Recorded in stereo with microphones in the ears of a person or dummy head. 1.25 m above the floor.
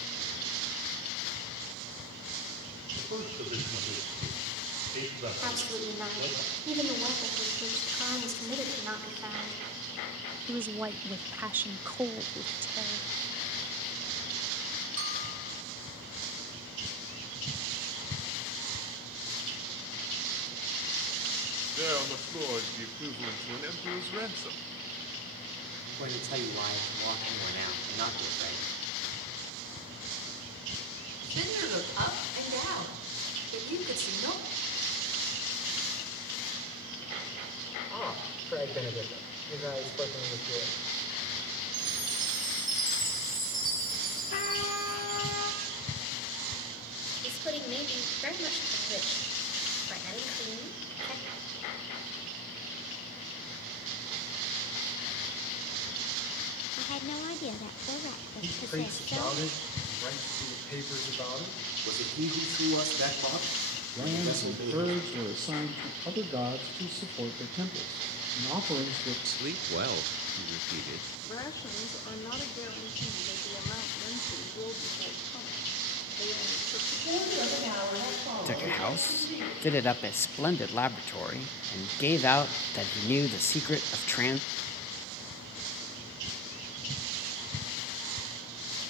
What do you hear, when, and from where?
3.0 s a man speaking: 40° right (ahead or behind), 5 m
5.4 s a woman speaking: 20° right (ahead or behind), 9.5 m
10.5 s a woman speaking: 15° right (ahead or behind), 0.5 m
15.0 s a bell: 40° right (ahead or behind), 4 m
21.8 s a man speaking: 10° right (ahead or behind), 1.8 m
25.9 s a man speaking: 50° right (ahead or behind), 3.5 m
31.2 s a woman speaking: 80° right, 4.5 m
37.9 s a man speaking: 5° right (ahead or behind), 6 m
41.7 s a chime: 25° right (ahead or behind), 10 m
44.3 s a trumpet: 45° left (ahead or behind), 7 m
47.2 s a woman speaking: centre (ahead or behind), 4.5 m
56.8 s a woman speaking: 35° left (ahead or behind), 1.0 m
58.4 s a man speaking: 10° left (ahead or behind), 4.5 m
61.9 s a man speaking: 75° right (ahead or behind), 4 m
64.0 s a man speaking: 20° right (ahead or behind), 1.6 m
69.2 s a man speaking: 50° right (ahead or behind), 0.9 m
71.2 s a woman speaking: 20° left (ahead or behind), 3 m
76.9 s a woman speaking: 40° right (ahead or behind), 8.5 m
78.5 s a man speaking: 15° left (ahead or behind), 0.8 m